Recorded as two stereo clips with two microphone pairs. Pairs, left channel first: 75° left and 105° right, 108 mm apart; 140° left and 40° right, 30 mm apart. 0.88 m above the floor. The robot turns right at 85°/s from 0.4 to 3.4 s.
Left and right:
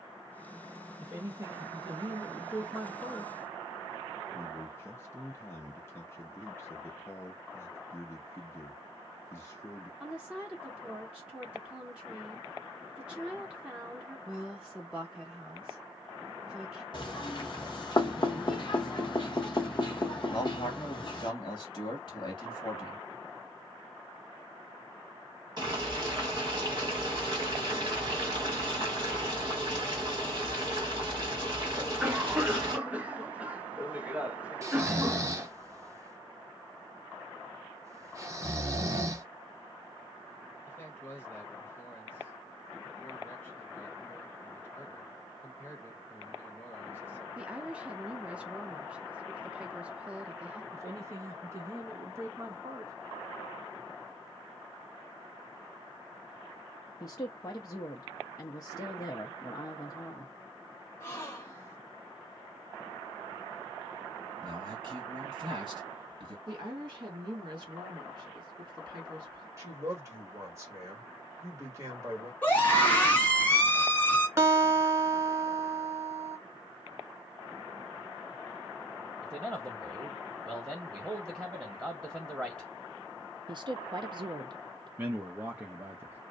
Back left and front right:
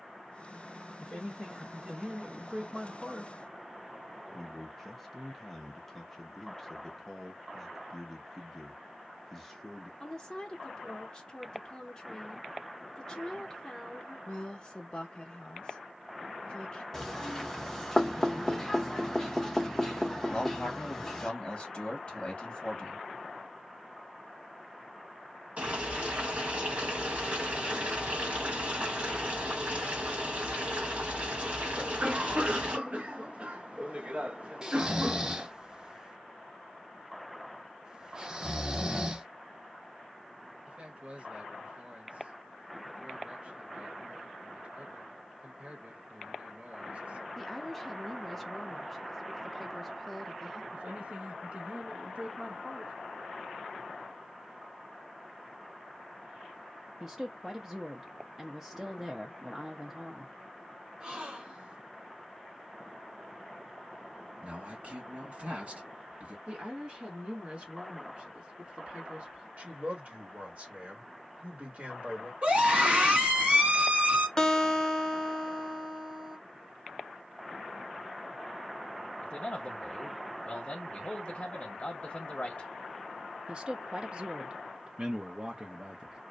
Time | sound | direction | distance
1.0 | a man speaking | 165° left | 1.2 m
4.3 | a man speaking | 85° left | 0.6 m
10.0 | a woman speaking | 175° right | 0.7 m
14.3 | a woman speaking | 175° left | 0.6 m
16.9 | knocking | 70° left | 0.8 m
20.3 | a man speaking | 95° left | 0.9 m
25.6 | boiling | 70° right | 1.4 m
31.8 | a cough | 40° right | 0.7 m
34.6 | snoring | 80° right | 0.5 m
40.7 | a man speaking | straight ahead | 1.1 m
47.4 | a woman speaking | 150° right | 0.6 m
50.7 | a man speaking | 55° right | 0.9 m
57.0 | a woman speaking | 30° left | 0.6 m
61.0 | a gasp | 5° left | 0.9 m
64.4 | a man speaking | 70° right | 1.7 m
66.5 | a woman speaking | 75° right | 1.6 m
69.6 | a man speaking | 55° right | 1.5 m
72.4 | a scream | straight ahead | 1.4 m
74.4 | a guitar | 155° right | 0.7 m
79.2 | a man speaking | 175° left | 0.7 m
83.5 | a woman speaking | 80° right | 0.6 m
85.0 | a man speaking | 60° right | 0.6 m